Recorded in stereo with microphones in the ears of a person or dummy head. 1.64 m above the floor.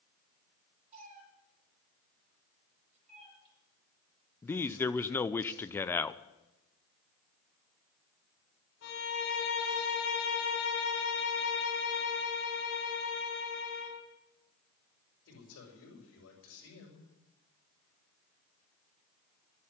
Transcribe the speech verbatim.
These there was no wish to get out. He will tell you if you like to see him.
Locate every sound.
0.9 s a cat meowing: 40° right (ahead or behind), 2.5 m; by 3.5 s 30° right (ahead or behind), 5 m
4.4 s a man speaking: 10° left (ahead or behind), 0.5 m
8.8 s a violin: 70° left (ahead or behind), 4 m
15.3 s a man speaking: 85° left, 5 m